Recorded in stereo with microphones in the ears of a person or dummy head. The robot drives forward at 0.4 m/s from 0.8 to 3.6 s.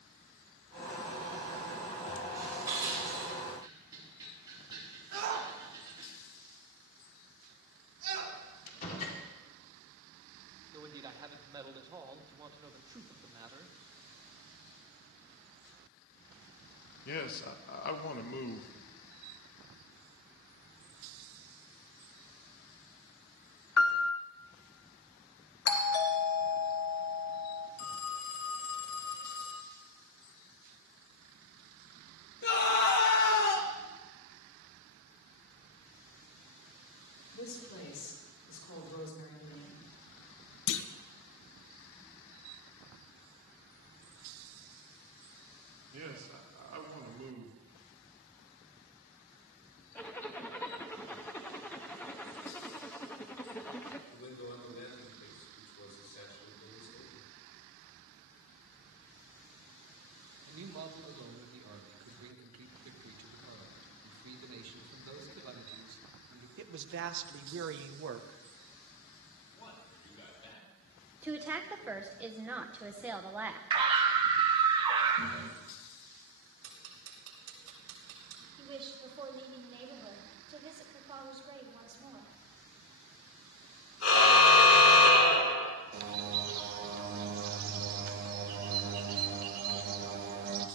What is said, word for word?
Though indeed I haven't meddled at all, if you want to know the truth of the matter. Yes, I, I want to move. This place is called Rosemary Lane. Yes, I, I want to move. The window on the landing place, which was essentially devastated. A new model alone of the army could bring complete victory to the cause and free the nation from those calamities. It was vastly wearying work. What? You got that? To attack the first is not to assail the last. He wished before leaving the neighborhood to visit her father's grave once more.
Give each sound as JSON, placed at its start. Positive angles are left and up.
{"t": 2.3, "sound": "dishes clattering", "side_deg": -20, "distance_m": 8.5}
{"t": 5.1, "sound": "a shout", "side_deg": -75, "distance_m": 2.5}
{"t": 8.7, "sound": "a door slam", "side_deg": 45, "distance_m": 3.5}
{"t": 10.7, "sound": "a man speaking", "side_deg": -20, "distance_m": 1.2}
{"t": 17.1, "sound": "a man speaking", "side_deg": 55, "distance_m": 1.3}
{"t": 23.8, "sound": "a piano", "side_deg": 75, "distance_m": 0.9}
{"t": 25.6, "sound": "a doorbell", "side_deg": 55, "distance_m": 1.6}
{"t": 27.8, "sound": "a phone ringing", "side_deg": 80, "distance_m": 1.7}
{"t": 32.4, "sound": "a scream", "side_deg": 60, "distance_m": 2.0}
{"t": 37.3, "sound": "a woman speaking", "side_deg": 80, "distance_m": 4.5}
{"t": 40.7, "sound": "a clunk", "side_deg": 70, "distance_m": 0.9}
{"t": 45.9, "sound": "a man speaking", "side_deg": -85, "distance_m": 2.0}
{"t": 50.0, "sound": "a zipper", "side_deg": 10, "distance_m": 0.9}
{"t": 54.1, "sound": "a man speaking", "side_deg": 70, "distance_m": 4.5}
{"t": 60.5, "sound": "a man speaking", "side_deg": -80, "distance_m": 2.0}
{"t": 66.6, "sound": "a man speaking", "side_deg": -65, "distance_m": 1.3}
{"t": 69.5, "sound": "a man speaking", "side_deg": 30, "distance_m": 6.0}
{"t": 71.2, "sound": "a woman speaking", "side_deg": -5, "distance_m": 0.9}
{"t": 73.7, "sound": "a scream", "side_deg": -25, "distance_m": 2.5}
{"t": 76.6, "sound": "ticking", "side_deg": -85, "distance_m": 7.5}
{"t": 78.6, "sound": "a woman speaking", "side_deg": -30, "distance_m": 3.5}
{"t": 84.0, "sound": "a car horn", "side_deg": 80, "distance_m": 5.5}
{"t": 85.9, "sound": "a bird", "side_deg": -55, "distance_m": 1.4}